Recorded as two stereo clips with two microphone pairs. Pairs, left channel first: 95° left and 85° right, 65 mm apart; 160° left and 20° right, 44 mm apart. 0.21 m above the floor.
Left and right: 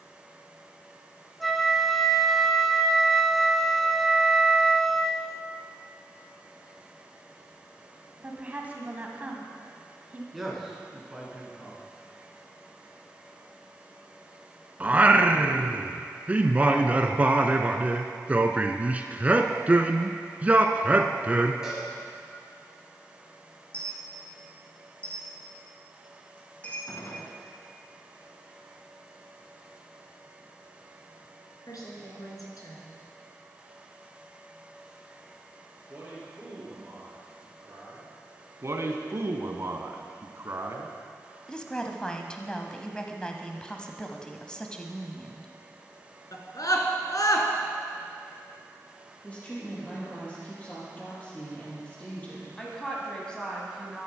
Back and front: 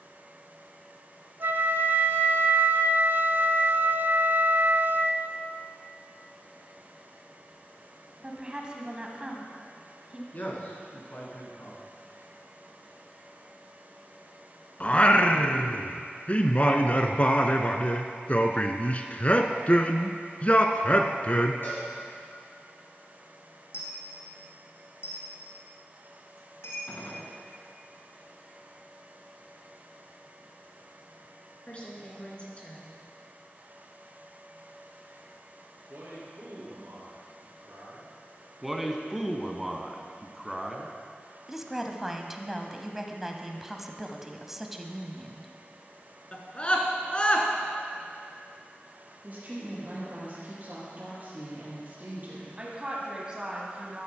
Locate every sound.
1.4 s a flute: straight ahead, 0.5 m
8.2 s a woman speaking: 55° right, 1.7 m
10.3 s a man speaking: 170° right, 2.5 m
14.8 s singing: 150° right, 0.7 m
21.6 s a cowbell: 165° right, 3.5 m
23.7 s a dropped coin: 165° left, 3 m
26.9 s a gunshot: 125° left, 1.7 m
31.7 s a woman speaking: 100° left, 3 m
35.9 s a man speaking: 15° right, 4.5 m
38.6 s a man speaking: 105° right, 1.5 m
41.5 s a woman speaking: 40° left, 1.0 m
46.3 s a scream: 95° left, 2 m
49.2 s a woman speaking: 25° left, 5.5 m
52.6 s a woman speaking: 25° left, 1.8 m